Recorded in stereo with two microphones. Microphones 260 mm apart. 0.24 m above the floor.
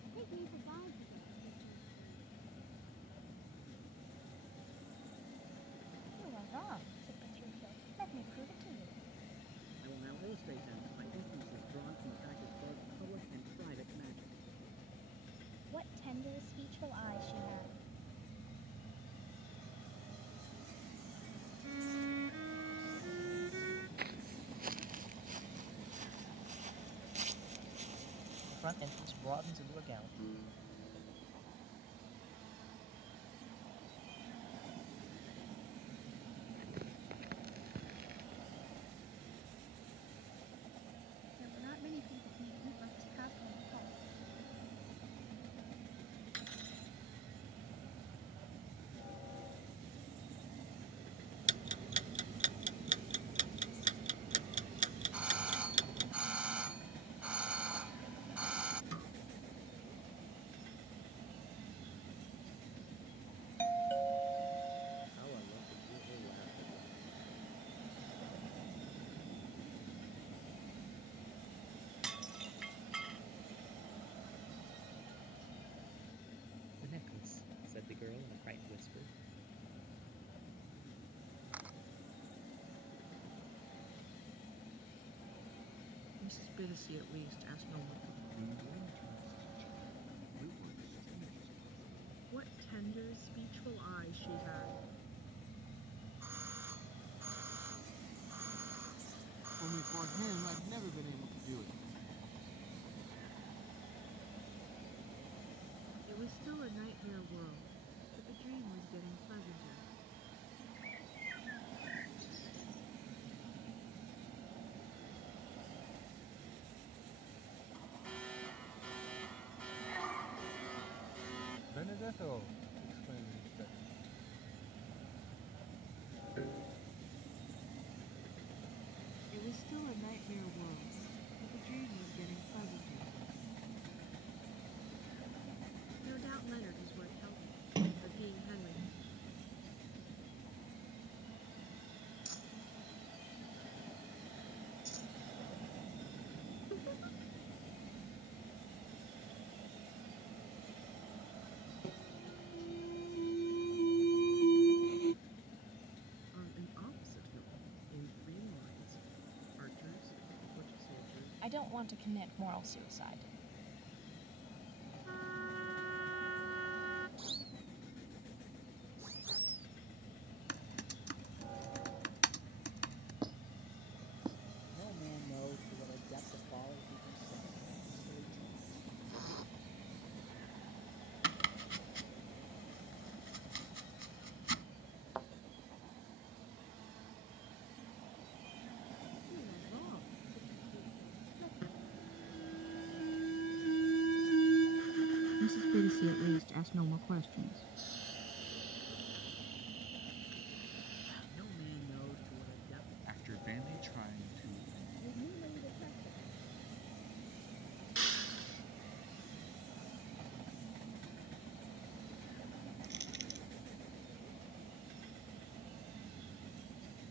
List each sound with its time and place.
0.1 s a woman speaking: 70° left (ahead or behind); by 2.2 s 80° left
6.2 s a woman speaking: centre (ahead or behind)
9.8 s a man speaking: 45° right (ahead or behind)
15.7 s a woman speaking: 25° right (ahead or behind)
21.6 s a violin: 60° right (ahead or behind)
24.0 s footsteps: 40° right (ahead or behind); by 29.5 s 25° right (ahead or behind)
28.5 s a man speaking: 20° right (ahead or behind)
30.2 s a piano: 65° left (ahead or behind)
36.5 s tearing paper: 35° right (ahead or behind)
41.4 s a woman speaking: 45° right (ahead or behind)
46.3 s cutlery clinking: 60° left (ahead or behind)
51.5 s ticking: 30° right (ahead or behind)
55.1 s a doorbell: 5° right (ahead or behind)
58.9 s a snare drum: 60° left (ahead or behind)
63.6 s a doorbell: 10° left (ahead or behind)
65.2 s a man speaking: 45° left (ahead or behind)
72.0 s dishes clattering: centre (ahead or behind)
76.8 s a man speaking: 35° right (ahead or behind)
81.5 s a camera shutter: 5° right (ahead or behind)
86.2 s a woman speaking: 55° right (ahead or behind)
88.2 s a man speaking: 45° right (ahead or behind)
92.3 s a woman speaking: 70° left (ahead or behind)
96.2 s a doorbell: 10° right (ahead or behind)
99.6 s a man speaking: 15° right (ahead or behind)
106.1 s a woman speaking: 60° right (ahead or behind)
110.8 s a bird: 50° left (ahead or behind)
117.7 s an alarm: 5° left (ahead or behind)
121.7 s a man speaking: 15° left (ahead or behind)
126.4 s a piano: 55° left (ahead or behind)
129.3 s a woman speaking: 30° left (ahead or behind)
136.1 s a woman speaking: 50° left (ahead or behind)
137.8 s a sliding door: 15° right (ahead or behind)
142.2 s crumpling: 75° left (ahead or behind)
146.7 s laughter: 60° left (ahead or behind)
151.8 s an alarm: 40° left (ahead or behind)
156.3 s a woman speaking: 65° left (ahead or behind)
161.4 s a woman speaking: 25° right (ahead or behind)
165.1 s a trumpet: 60° left (ahead or behind)
167.2 s a siren: 20° right (ahead or behind); by 169.7 s 5° right (ahead or behind)
170.5 s typing on a keyboard: 40° left (ahead or behind)
173.2 s a squeak: 15° right (ahead or behind)
174.7 s a man speaking: 30° left (ahead or behind)
179.1 s a zipper: 85° left
181.2 s chopping: 50° left (ahead or behind)
185.2 s a thud: centre (ahead or behind)
189.3 s a woman speaking: 55° left (ahead or behind)
191.6 s an alarm: 55° left (ahead or behind)
195.4 s a woman speaking: 55° right (ahead or behind)
197.8 s a hiss: 60° right (ahead or behind)
201.3 s a man speaking: 50° left (ahead or behind)
203.1 s a man speaking: 45° right (ahead or behind)
205.0 s a woman speaking: 45° left (ahead or behind)
207.9 s breaking glass: 55° left (ahead or behind)
212.8 s crushing: 40° right (ahead or behind)